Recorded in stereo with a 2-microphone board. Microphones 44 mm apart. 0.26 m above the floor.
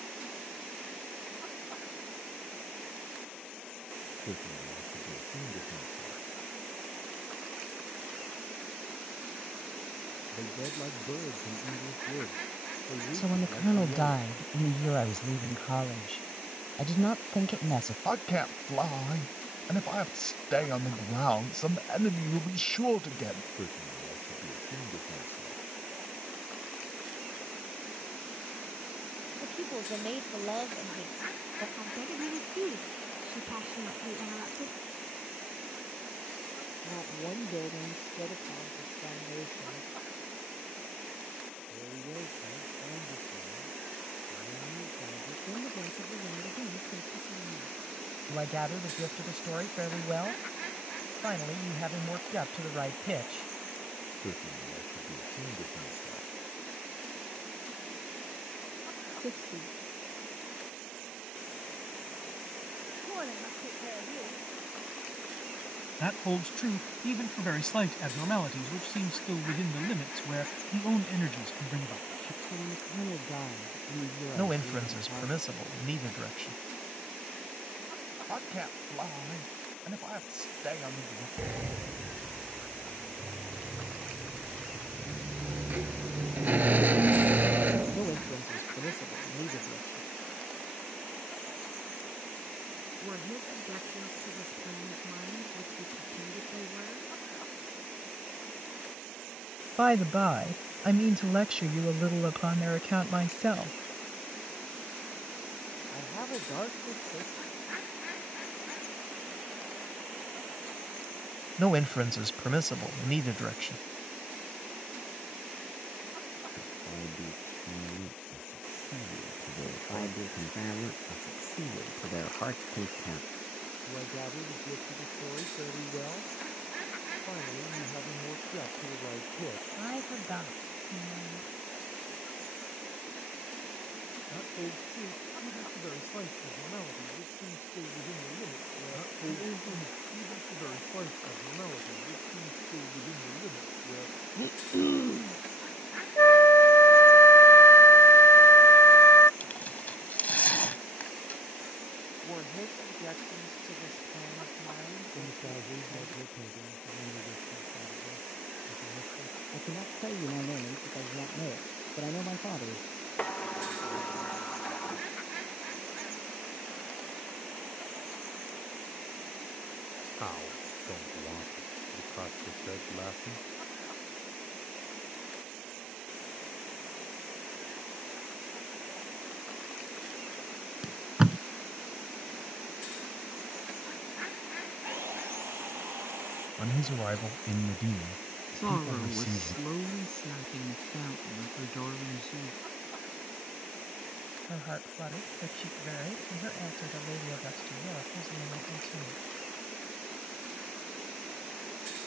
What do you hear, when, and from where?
4.2 s a man speaking: 65° left (ahead or behind)
10.3 s a man speaking: 65° left (ahead or behind)
13.1 s a woman speaking: 15° left (ahead or behind)
18.1 s a man speaking: 15° left (ahead or behind)
23.5 s a man speaking: 55° left (ahead or behind)
29.4 s a woman speaking: 10° right (ahead or behind)
31.8 s a woman speaking: 30° right (ahead or behind)
36.8 s a woman speaking: 70° left (ahead or behind)
41.7 s a man speaking: 75° right (ahead or behind)
45.5 s a woman speaking: 65° left (ahead or behind)
48.3 s a man speaking: 20° right (ahead or behind)
54.2 s a man speaking: 65° left (ahead or behind)
59.1 s a woman speaking: 70° right (ahead or behind)
63.1 s a woman speaking: 20° right (ahead or behind)
66.0 s a man speaking: 20° left (ahead or behind)
72.4 s a woman speaking: 45° left (ahead or behind)
74.3 s a man speaking: 15° right (ahead or behind)
78.3 s a man speaking: 20° right (ahead or behind)
81.4 s a sliding door: 45° right (ahead or behind)
87.9 s a man speaking: 80° left
93.0 s a woman speaking: 65° right (ahead or behind)
99.8 s a woman speaking: 20° right (ahead or behind)
105.9 s a man speaking: 50° left (ahead or behind)
111.6 s a man speaking: 5° right (ahead or behind)
116.6 s a man speaking: 75° left (ahead or behind)
119.7 s a man speaking: 70° left (ahead or behind)
123.9 s a man speaking: 85° left
129.8 s a woman speaking: 20° right (ahead or behind)
134.3 s a man speaking: 70° left (ahead or behind)
138.9 s a man speaking: 50° left (ahead or behind)
144.4 s throat clearing: 85° left
146.2 s a flute: 90° left
149.4 s tearing paper: 40° left (ahead or behind)
152.2 s a woman speaking: 10° left (ahead or behind)
155.1 s a man speaking: 35° left (ahead or behind)
159.5 s a man speaking: 75° left (ahead or behind)
163.2 s a sliding door: 25° left (ahead or behind)
170.2 s a man speaking: 10° left (ahead or behind)
180.8 s tape being pulled: 15° right (ahead or behind)
184.8 s sawing: 65° right (ahead or behind)
186.6 s a man speaking: 20° left (ahead or behind)
188.6 s a woman speaking: 20° left (ahead or behind)
194.4 s a woman speaking: 15° left (ahead or behind)